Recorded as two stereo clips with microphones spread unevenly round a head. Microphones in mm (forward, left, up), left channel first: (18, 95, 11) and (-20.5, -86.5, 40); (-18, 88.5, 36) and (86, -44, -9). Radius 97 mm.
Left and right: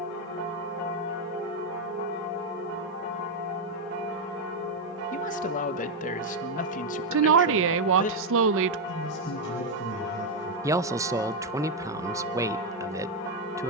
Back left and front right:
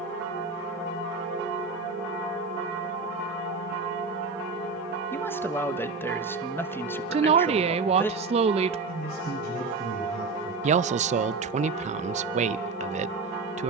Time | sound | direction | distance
5.1 | a man speaking | 45° left | 1.2 m
7.1 | a woman speaking | 100° right | 0.6 m
8.9 | a man speaking | 105° left | 6.5 m
10.6 | a man speaking | 25° right | 0.6 m